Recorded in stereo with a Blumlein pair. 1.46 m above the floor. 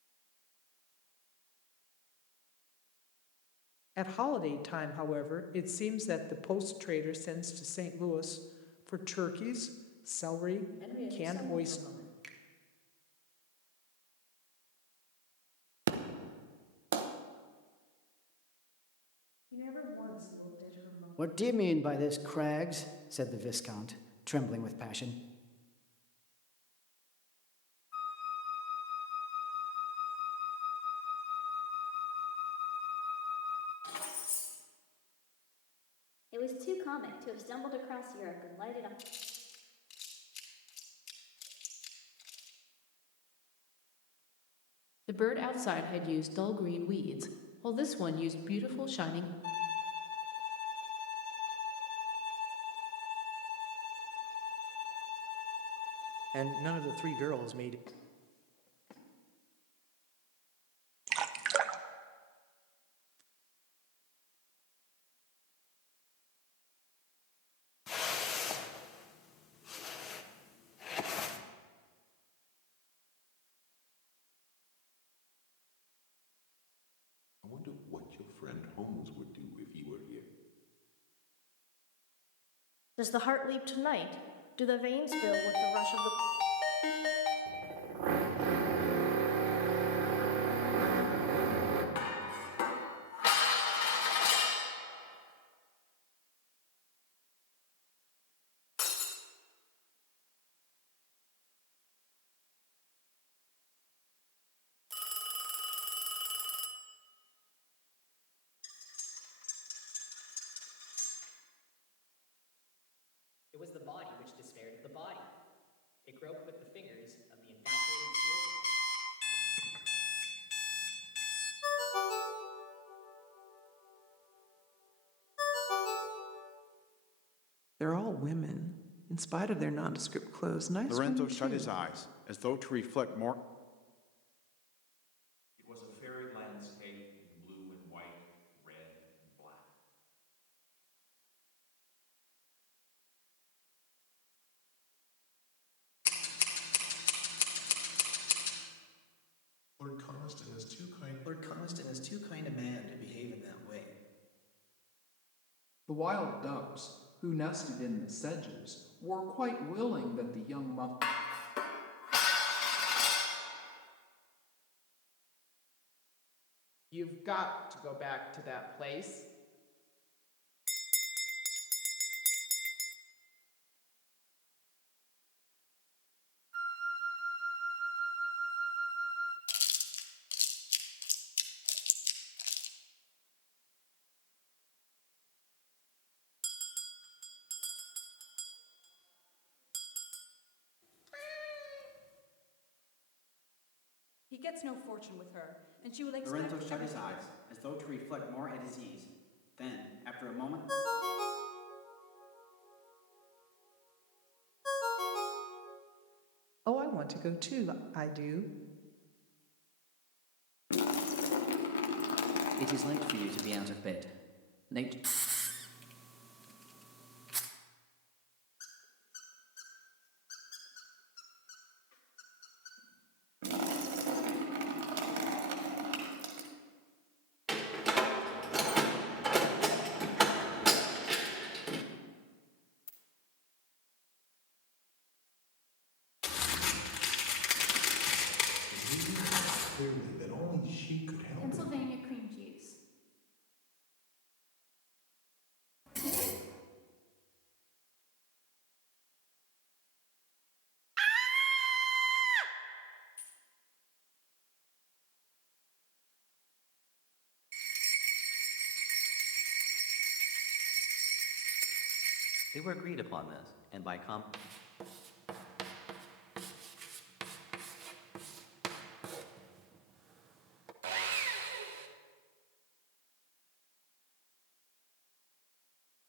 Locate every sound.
4.0 s a woman speaking: 35° left, 0.8 m
10.8 s a woman speaking: 35° left, 2.5 m
12.2 s a finger snap: 10° right, 1.3 m
15.9 s an explosion: 60° right, 1.0 m
19.5 s a woman speaking: 70° left, 1.4 m
21.2 s a man speaking: 10° left, 0.7 m
27.9 s a flute: 40° left, 1.7 m
33.8 s keys jangling: 65° left, 2.5 m
36.3 s a woman speaking: 45° left, 2.5 m
39.0 s chewing: 35° left, 3 m
45.1 s a woman speaking: 40° left, 1.1 m
49.4 s a violin: 60° left, 2.5 m
56.3 s a man speaking: 35° right, 0.6 m
57.9 s a squeak: 20° left, 2 m
61.1 s dripping: 30° right, 0.5 m
67.9 s a whoosh: 25° left, 0.9 m
77.4 s a man speaking: 55° left, 1.1 m
83.0 s a woman speaking: 55° left, 0.6 m
85.1 s a ringtone: 30° left, 2 m
87.5 s a drill: 45° right, 1.5 m
92.0 s dishes clattering: 55° left, 1.4 m
98.8 s breaking glass: 40° left, 3 m
104.9 s a phone ringing: 5° right, 1.2 m
108.6 s cutlery clinking: 70° left, 2.5 m
113.5 s a man speaking: 45° left, 2.5 m
117.7 s an alarm clock: 65° left, 2.0 m
119.2 s an alarm clock: 35° left, 1.6 m
121.6 s a ringtone: 35° left, 2.5 m
127.8 s a woman speaking: straight ahead, 0.7 m
130.9 s a man speaking: 35° left, 0.5 m
135.6 s a man speaking: 65° left, 2.5 m
146.1 s scissors: 60° left, 1.7 m
149.8 s a man speaking: 35° left, 3 m
151.2 s a man speaking: 50° left, 1.7 m
155.9 s a woman speaking: 15° left, 1.4 m
161.0 s dishes clattering: 35° left, 1.6 m
166.9 s a woman speaking: 25° left, 1.1 m
170.7 s a bell: straight ahead, 0.5 m
176.5 s a flute: 40° right, 0.9 m
179.5 s chewing: 65° left, 0.7 m
186.4 s a bell: 20° right, 1.0 m
190.8 s a cat meowing: 15° left, 2 m
194.3 s a woman speaking: 55° left, 0.9 m
196.2 s a man speaking: 30° left, 2.5 m
200.7 s a ringtone: 10° left, 1.4 m
206.7 s a woman speaking: 40° right, 0.9 m
210.7 s a splash: 65° left, 0.9 m
212.6 s a man speaking: 25° right, 1.2 m
215.0 s a hiss: 10° right, 0.9 m
218.6 s a squeak: 55° left, 1.9 m
223.4 s a splash: 55° right, 1.8 m
227.5 s a door slam: 10° right, 1.5 m
232.9 s a ringtone: 60° left, 2.5 m
236.2 s a crack: 30° left, 2.5 m
238.7 s a man speaking: 65° left, 2.5 m
241.4 s a woman speaking: 15° left, 2.0 m
245.9 s a zipper: 5° left, 1.3 m
251.0 s a scream: 25° right, 0.8 m
253.2 s keys jangling: 60° left, 1.1 m
257.5 s a bell: 50° right, 1.4 m
262.5 s a man speaking: 35° left, 0.8 m
264.3 s writing: 25° right, 0.8 m
270.8 s sawing: 60° right, 1.0 m